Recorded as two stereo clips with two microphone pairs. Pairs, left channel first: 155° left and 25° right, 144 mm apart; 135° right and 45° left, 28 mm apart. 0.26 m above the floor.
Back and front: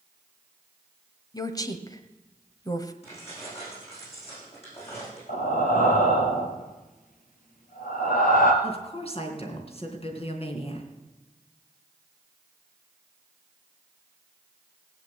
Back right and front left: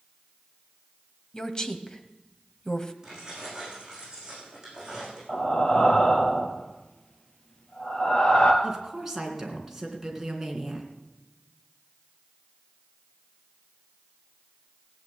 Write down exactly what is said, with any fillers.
Your cheek. Your... Of course I don't, said the bibliomaniac.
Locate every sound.
1.3 s a woman speaking: straight behind, 1.1 m
3.0 s keys jangling: 115° left, 10 m
5.3 s breathing: 165° left, 2.0 m
8.6 s a woman speaking: 120° left, 3 m